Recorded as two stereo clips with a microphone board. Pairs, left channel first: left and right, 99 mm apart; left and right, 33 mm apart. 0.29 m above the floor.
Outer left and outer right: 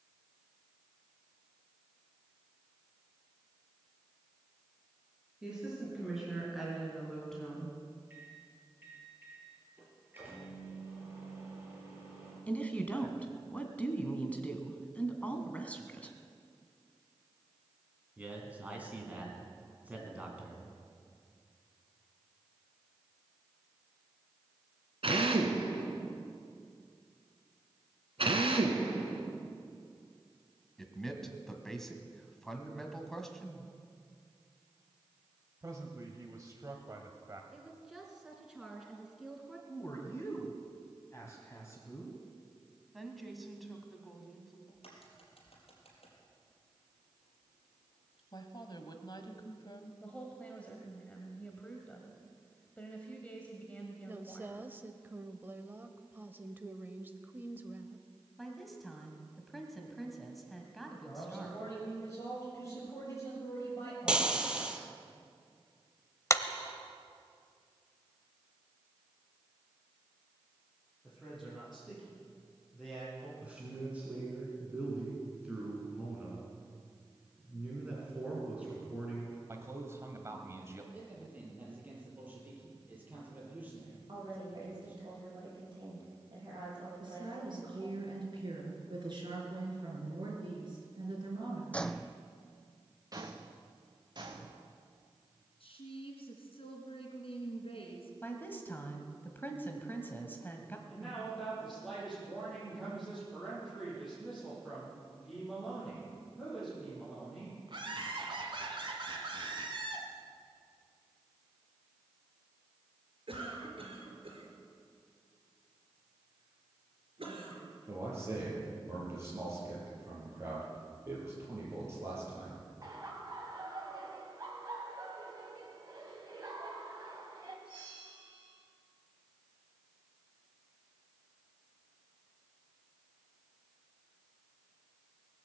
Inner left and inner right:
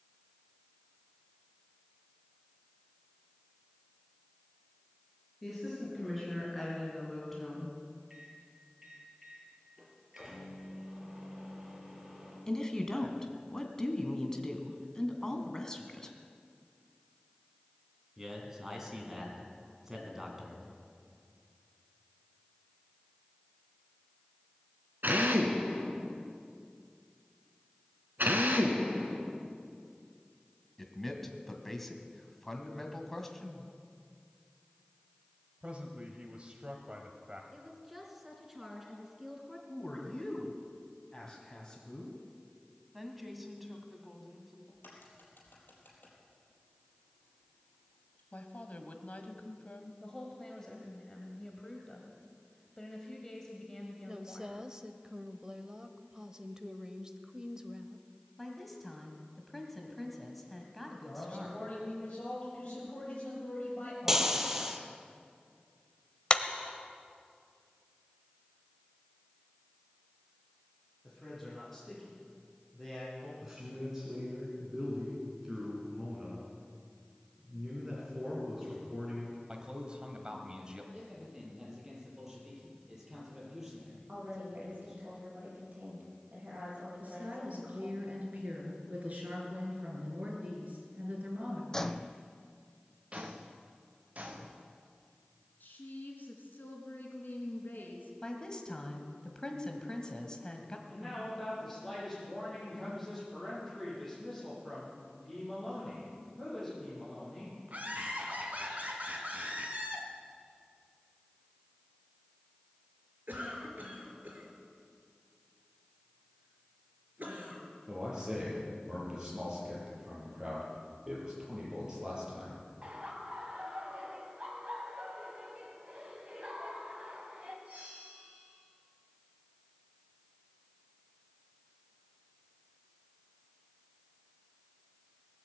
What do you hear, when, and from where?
5.4 s a woman speaking: 5° right (ahead or behind), 5.5 m; by 7.8 s 15° left (ahead or behind), 2.5 m
8.1 s a microwave: 20° right (ahead or behind), 5 m
12.5 s a woman speaking: 15° left (ahead or behind), 1.9 m
18.2 s a man speaking: 15° right (ahead or behind), 3.5 m
25.0 s a drill: 70° right (ahead or behind), 2 m
30.8 s a man speaking: 5° left (ahead or behind), 1.8 m
35.6 s a man speaking: 35° right (ahead or behind), 1.3 m
37.5 s a woman speaking: 5° right (ahead or behind), 3 m
39.7 s a man speaking: 25° left (ahead or behind), 2.5 m
42.9 s a woman speaking: centre (ahead or behind), 2.5 m
44.7 s a crack: 80° left, 4 m
48.3 s a woman speaking: 50° left (ahead or behind), 1.5 m
50.0 s a woman speaking: 15° left (ahead or behind), 1.7 m
54.1 s a woman speaking: 20° right (ahead or behind), 0.9 m
58.4 s a woman speaking: centre (ahead or behind), 1.7 m
61.0 s a man speaking: 30° left (ahead or behind), 7.5 m
64.1 s frying: 10° right (ahead or behind), 1.4 m
66.3 s a clap: 30° left (ahead or behind), 0.9 m
71.0 s a man speaking: centre (ahead or behind), 8.5 m
73.4 s a man speaking: 15° right (ahead or behind), 4 m
79.5 s a man speaking: 30° right (ahead or behind), 1.7 m
80.9 s a man speaking: 15° right (ahead or behind), 6 m
84.1 s a woman speaking: 45° right (ahead or behind), 7 m
87.0 s a woman speaking: 50° right (ahead or behind), 5 m
91.7 s footsteps: 15° left (ahead or behind), 0.8 m; by 94.5 s 50° right (ahead or behind), 3.5 m
95.6 s a woman speaking: 70° left (ahead or behind), 3.5 m
98.2 s a woman speaking: 20° left (ahead or behind), 1.7 m
100.9 s a man speaking: centre (ahead or behind), 8 m
107.7 s laughter: 55° right (ahead or behind), 2 m
113.3 s a cough: 65° right (ahead or behind), 5 m
117.9 s a man speaking: 25° right (ahead or behind), 7 m
122.8 s laughter: 35° right (ahead or behind), 1.6 m
127.7 s a bell: 55° right (ahead or behind), 7.5 m